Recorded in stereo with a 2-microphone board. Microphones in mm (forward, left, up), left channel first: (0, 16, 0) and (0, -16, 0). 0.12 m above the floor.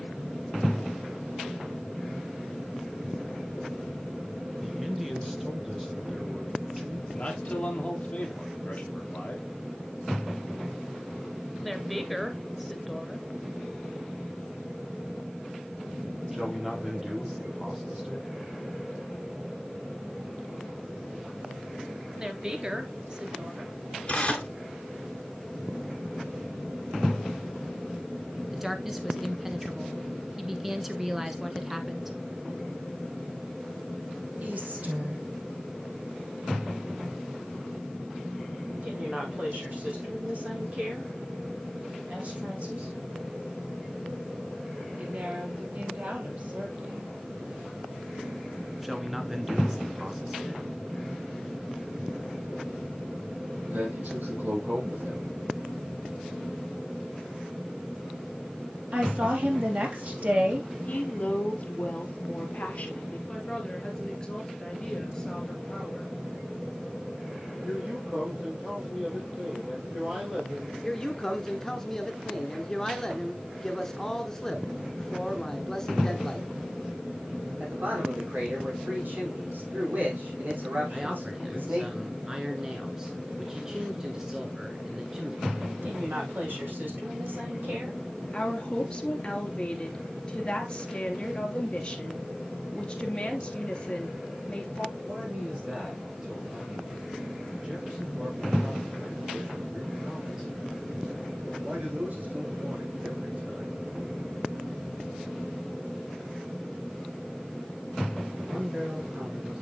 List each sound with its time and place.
4.6 s a man speaking: 10° right (ahead or behind), 1.4 m
7.1 s a man speaking: 35° left (ahead or behind), 2.5 m
11.6 s a woman speaking: centre (ahead or behind), 1.5 m
16.3 s a man speaking: 15° right (ahead or behind), 3 m
22.2 s a woman speaking: 30° right (ahead or behind), 1.7 m
24.1 s tearing paper: 35° left (ahead or behind), 1.7 m
28.5 s a woman speaking: 10° right (ahead or behind), 1.2 m
34.4 s a woman speaking: 55° right (ahead or behind), 4 m
38.8 s a woman speaking: 45° right (ahead or behind), 5 m
45.0 s a woman speaking: 50° right (ahead or behind), 3 m
48.8 s a man speaking: 5° right (ahead or behind), 1.1 m
53.7 s a man speaking: 70° right (ahead or behind), 5 m
58.9 s a woman speaking: 50° right (ahead or behind), 3.5 m
60.9 s a woman speaking: 45° left (ahead or behind), 2.0 m
63.3 s a woman speaking: 20° left (ahead or behind), 2 m
67.6 s a man speaking: 15° right (ahead or behind), 5 m
70.8 s a man speaking: 15° left (ahead or behind), 1.3 m
77.6 s a man speaking: 70° right (ahead or behind), 5 m
80.9 s a man speaking: 20° right (ahead or behind), 1.6 m
85.8 s a woman speaking: 70° right (ahead or behind), 5.5 m
88.3 s a woman speaking: 25° left (ahead or behind), 2.5 m
95.0 s a man speaking: 25° right (ahead or behind), 3 m
101.6 s a man speaking: 60° right (ahead or behind), 5 m
108.5 s a man speaking: 40° right (ahead or behind), 2.5 m